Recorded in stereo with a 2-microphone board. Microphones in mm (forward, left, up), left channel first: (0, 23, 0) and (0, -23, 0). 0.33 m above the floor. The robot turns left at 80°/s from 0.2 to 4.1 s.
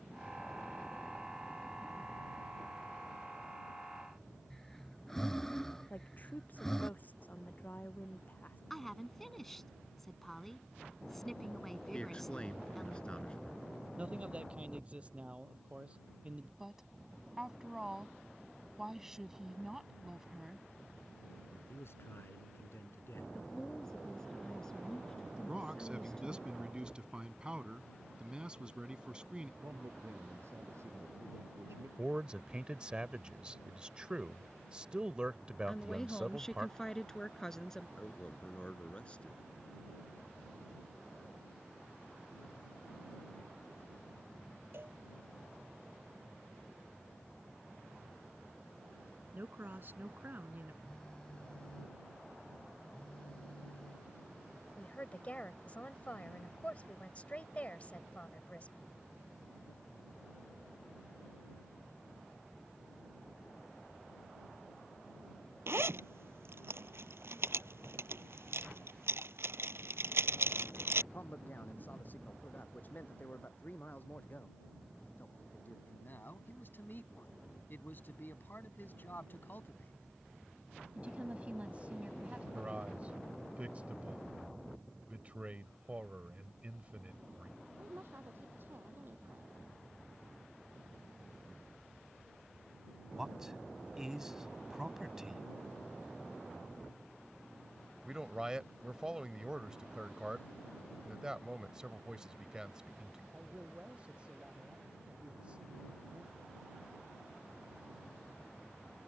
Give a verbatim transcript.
Like troops of ghosts on the dry wind path. I haven't finished, said Polly, snipping away vigorously. He exclaimed in astonishment. Nothing of that kind exists now, of course. In the but, after all, why should he not love her? He was tired and condemned to death. The holes of these hives reached. The rocks having just been reduced to fine powder, the mass was ready for screening. Hordes of painted savages, it is true, still lurked about the unsettled part. On the way home, she confided to her cousins about what Bernard arrested. No cross, no crown, you know. We heard the garret was on fire, and of course we went straight there, said Father Brisbane. Tom looked down and saw the signal put up, which meant that there were about three miles more to go. No one could do it now. He was to meet one. It was to be a part of his job to cultivate. Did you come a few months sooner, perhaps? Her eyes, fixed upon him, betrayed horror and infinite grief. What is property? We don't riot. We're following the orders, declared Cart. And at that moment, several voices began speaking to him. I will well, said Sir Lamorak, that we will see you.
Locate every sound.
4.5 s breathing: 10° left (ahead or behind)
5.9 s a woman speaking: 40° left (ahead or behind)
8.7 s a woman speaking: 5° left (ahead or behind)
11.9 s a man speaking: 20° left (ahead or behind)
14.0 s a man speaking: 30° right (ahead or behind)
16.6 s a woman speaking: 10° right (ahead or behind)
21.7 s a man speaking: 65° left (ahead or behind)
23.3 s a woman speaking: 15° left (ahead or behind)
25.4 s a man speaking: 20° right (ahead or behind)
29.6 s a man speaking: 75° right (ahead or behind)
32.0 s a man speaking: 20° right (ahead or behind)
35.7 s a woman speaking: 10° left (ahead or behind)
38.0 s a man speaking: 25° left (ahead or behind)
44.7 s a cowbell: 60° right (ahead or behind)
49.3 s a woman speaking: 50° right (ahead or behind)
50.8 s a phone buzzing: 25° left (ahead or behind)
54.8 s a woman speaking: 30° left (ahead or behind)
65.7 s a zipper: 70° right (ahead or behind)
71.1 s a man speaking: 40° left (ahead or behind)
75.9 s a man speaking: 50° left (ahead or behind)
81.0 s a woman speaking: 30° right (ahead or behind)
82.5 s a man speaking: 30° right (ahead or behind)
87.8 s a woman speaking: 50° right (ahead or behind)
93.1 s a man speaking: 10° right (ahead or behind)
98.0 s a man speaking: 15° right (ahead or behind)
103.3 s a man speaking: 25° right (ahead or behind)